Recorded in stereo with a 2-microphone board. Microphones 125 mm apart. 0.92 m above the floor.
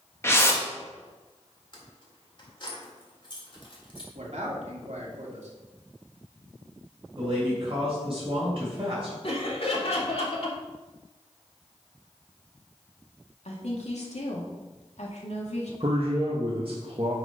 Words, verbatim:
What about? Inquired Porthos. The lady caused the swan to fast. I think he's still, after no vision. Persia with its clock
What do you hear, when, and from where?
0.2 s a whoosh: 20° left (ahead or behind), 1.3 m
1.7 s keys jangling: 45° left (ahead or behind), 2 m
4.2 s a man speaking: 75° right (ahead or behind), 2.5 m
7.2 s a man speaking: 50° right (ahead or behind), 3.5 m
9.2 s laughter: 55° left (ahead or behind), 2.5 m
13.4 s a woman speaking: 70° left (ahead or behind), 2 m
15.8 s a man speaking: 50° right (ahead or behind), 1.2 m